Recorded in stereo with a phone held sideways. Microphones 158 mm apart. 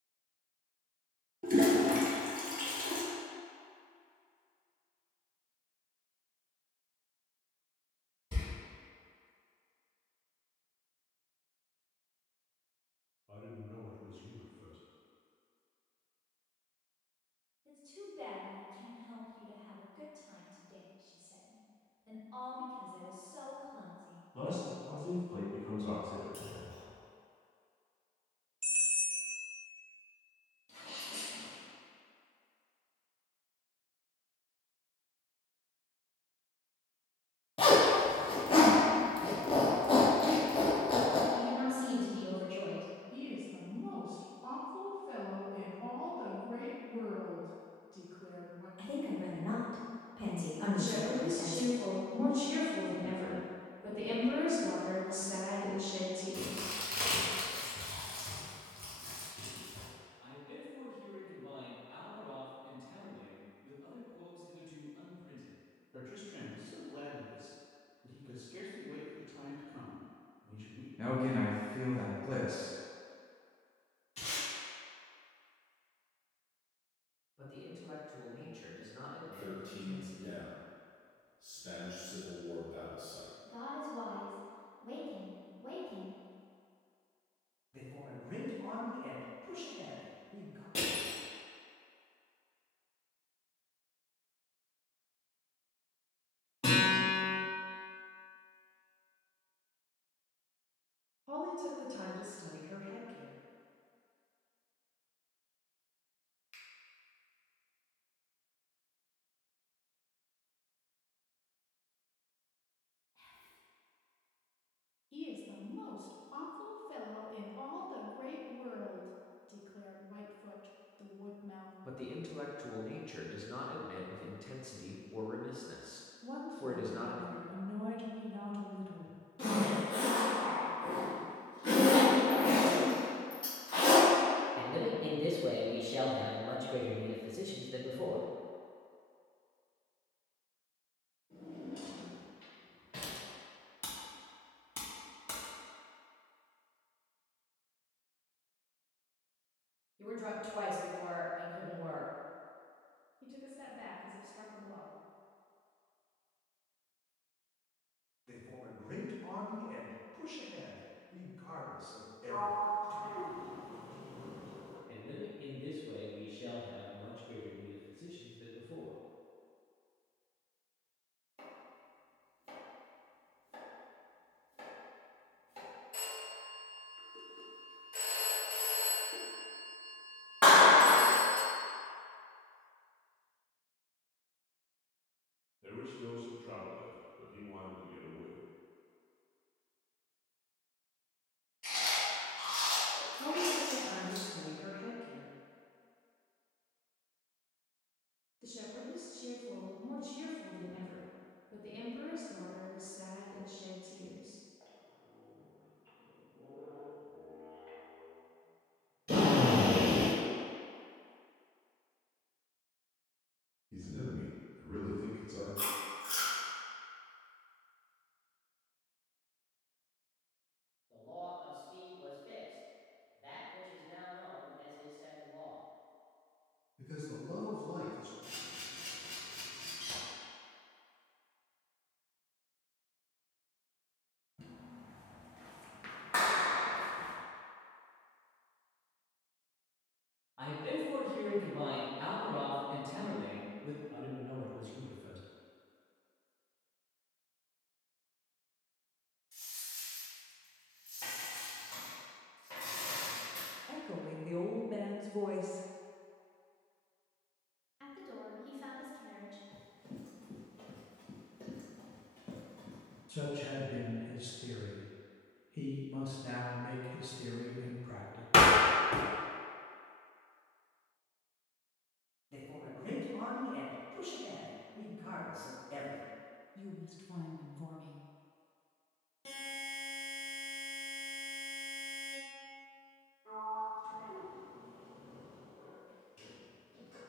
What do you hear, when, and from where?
1.4 s a toilet flushing: 60° right (ahead or behind), 0.6 m
8.3 s a door slam: 30° right (ahead or behind), 1.6 m
13.3 s a man speaking: 40° right (ahead or behind), 1.0 m
17.6 s a woman speaking: 25° right (ahead or behind), 1.1 m
24.3 s a man speaking: 40° left (ahead or behind), 1.6 m
26.3 s a clunk: 40° right (ahead or behind), 0.9 m
28.6 s a bell: 55° right (ahead or behind), 0.5 m
30.7 s a sneeze: 45° left (ahead or behind), 1.2 m
37.6 s a zipper: 35° left (ahead or behind), 0.6 m
41.3 s a woman speaking: 45° right (ahead or behind), 0.7 m
43.1 s a woman speaking: 25° left (ahead or behind), 1.3 m
48.8 s a woman speaking: 35° left (ahead or behind), 1.3 m
50.7 s a woman speaking: 15° right (ahead or behind), 1.7 m
56.3 s a crack: 70° right (ahead or behind), 0.6 m
60.2 s a man speaking: 30° left (ahead or behind), 1.6 m
65.9 s a man speaking: 40° right (ahead or behind), 1.4 m
71.0 s a man speaking: 5° left (ahead or behind), 0.6 m
74.2 s tape being pulled: 45° left (ahead or behind), 1.1 m
77.4 s a man speaking: centre (ahead or behind), 1.6 m
79.3 s a man speaking: 55° left (ahead or behind), 1.7 m
83.4 s a woman speaking: 50° left (ahead or behind), 1.7 m
87.7 s a man speaking: 25° right (ahead or behind), 1.3 m
90.8 s crushing: 45° left (ahead or behind), 1.1 m
96.6 s a guitar: 40° left (ahead or behind), 1.9 m
101.3 s a woman speaking: 50° right (ahead or behind), 0.7 m
106.5 s a finger snap: 45° left (ahead or behind), 0.7 m
113.2 s whispering: 20° left (ahead or behind), 0.8 m
115.1 s a woman speaking: 35° left (ahead or behind), 0.6 m
121.8 s a man speaking: 5° left (ahead or behind), 0.5 m
126.2 s a woman speaking: 40° right (ahead or behind), 0.5 m
129.4 s a zipper: 35° left (ahead or behind), 1.4 m
134.6 s a man speaking: 20° right (ahead or behind), 0.6 m
141.3 s a drawer: 60° left (ahead or behind), 1.4 m
143.0 s typing on a keyboard: 15° left (ahead or behind), 0.5 m
150.0 s a woman speaking: 35° right (ahead or behind), 1.2 m
153.2 s a woman speaking: 35° right (ahead or behind), 0.8 m
158.3 s a man speaking: centre (ahead or behind), 1.5 m
162.3 s a sliding door: 45° left (ahead or behind), 0.7 m
164.9 s a man speaking: 80° left, 0.6 m
171.4 s chopping: 40° right (ahead or behind), 1.1 m
175.9 s a phone ringing: 65° left (ahead or behind), 0.5 m
180.4 s a clap: 10° left (ahead or behind), 1.4 m
185.6 s a man speaking: 40° right (ahead or behind), 1.1 m
191.6 s chewing: 60° left (ahead or behind), 0.9 m
193.2 s a woman speaking: 60° left (ahead or behind), 1.0 m
198.4 s a woman speaking: 70° left (ahead or behind), 1.0 m
204.6 s a squeak: 20° right (ahead or behind), 0.9 m
209.1 s a drill: 80° right, 0.9 m
213.7 s a man speaking: 35° right (ahead or behind), 1.8 m
215.6 s chewing: 30° left (ahead or behind), 1.2 m
220.9 s a man speaking: 25° left (ahead or behind), 1.8 m
226.8 s a man speaking: 65° left (ahead or behind), 1.5 m
228.2 s a camera shutter: 55° right (ahead or behind), 1.0 m
234.4 s footsteps: 40° right (ahead or behind), 1.3 m; by 237.1 s 35° left (ahead or behind), 2 m
236.1 s a clap: 15° left (ahead or behind), 0.7 m
240.4 s a man speaking: 15° right (ahead or behind), 1.3 m
243.9 s a man speaking: 55° right (ahead or behind), 0.7 m
249.3 s a dropped coin: 25° left (ahead or behind), 1.4 m
253.7 s a woman speaking: centre (ahead or behind), 0.6 m
257.8 s a woman speaking: centre (ahead or behind), 0.8 m
259.5 s running footsteps: 5° left (ahead or behind), 1.6 m; by 263.0 s 15° left (ahead or behind), 1.2 m
263.1 s a man speaking: 85° left, 0.7 m
268.3 s a door slam: 40° left (ahead or behind), 0.5 m
272.3 s a man speaking: 40° left (ahead or behind), 1.2 m
276.6 s a woman speaking: 40° left (ahead or behind), 0.6 m
279.2 s a buzzer: 40° left (ahead or behind), 0.6 m
283.2 s a sliding door: 45° left (ahead or behind), 1.4 m